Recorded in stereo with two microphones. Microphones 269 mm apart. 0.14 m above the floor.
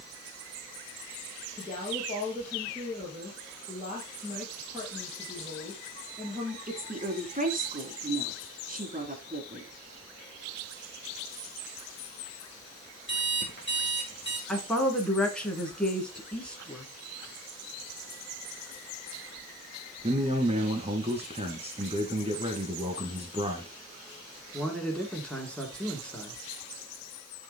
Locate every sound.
1.5 s a woman speaking: centre (ahead or behind), 5 m
6.7 s a woman speaking: 30° right (ahead or behind), 1.9 m
13.1 s an alarm clock: 45° left (ahead or behind), 2.5 m
14.5 s a woman speaking: 5° left (ahead or behind), 1.7 m
20.0 s a man speaking: 20° right (ahead or behind), 1.3 m
24.5 s a man speaking: 5° left (ahead or behind), 2 m